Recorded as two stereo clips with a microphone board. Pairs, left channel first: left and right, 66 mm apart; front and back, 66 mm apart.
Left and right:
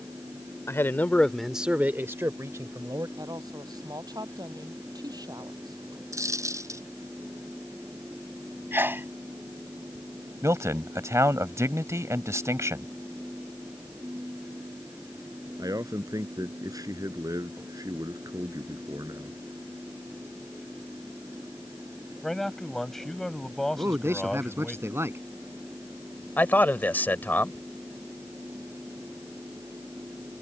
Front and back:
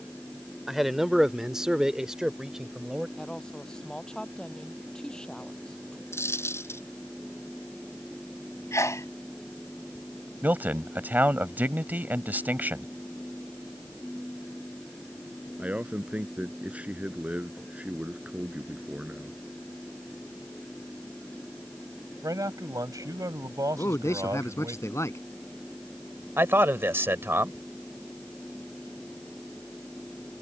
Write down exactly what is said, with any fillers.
I had a number of men survey a strip reaching from lower... Add also a small chopped onion, two shallots. Milton, a town of dignity and distinction. I often think that if she had lived, she would have told you before now. Right after lunch, you go to the boss's garage. Oh, they shall have as much as they like. I thought of this, said Tom.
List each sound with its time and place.
0.7 s a man speaking: 95° left; by 3.1 s 100° right
3.2 s a woman speaking: 80° right
6.1 s a dropped coin: 50° right
8.7 s a sneeze: 35° right
10.4 s a man speaking: 120° right
15.6 s a man speaking: 110° right
22.2 s a man speaking: 175° left
23.8 s a man speaking: 40° right
26.4 s a man speaking: 140° left